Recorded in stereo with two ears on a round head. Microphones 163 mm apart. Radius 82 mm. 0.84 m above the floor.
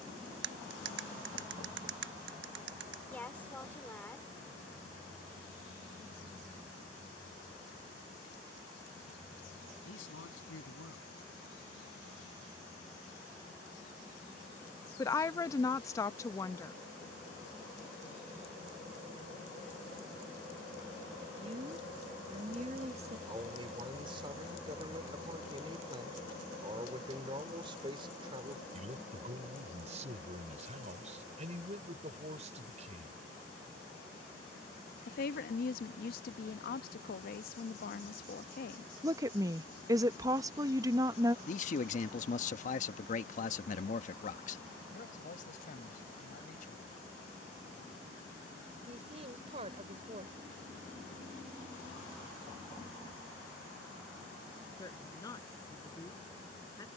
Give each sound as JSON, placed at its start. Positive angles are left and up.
{"t": 0.4, "sound": "cutlery clinking", "side_deg": -70}
{"t": 3.1, "sound": "a woman speaking", "side_deg": 10}
{"t": 9.8, "sound": "a man speaking", "side_deg": 85}
{"t": 15.0, "sound": "a woman speaking", "side_deg": 20}
{"t": 21.4, "sound": "a woman speaking", "side_deg": -35}
{"t": 23.3, "sound": "a man speaking", "side_deg": -30}
{"t": 28.7, "sound": "a man speaking", "side_deg": -40}
{"t": 35.1, "sound": "a woman speaking", "side_deg": 55}
{"t": 39.0, "sound": "a woman speaking", "side_deg": -20}
{"t": 41.5, "sound": "a man speaking", "side_deg": 45}
{"t": 44.9, "sound": "a man speaking", "side_deg": 50}
{"t": 48.9, "sound": "a woman speaking", "side_deg": -35}
{"t": 54.8, "sound": "a woman speaking", "side_deg": 20}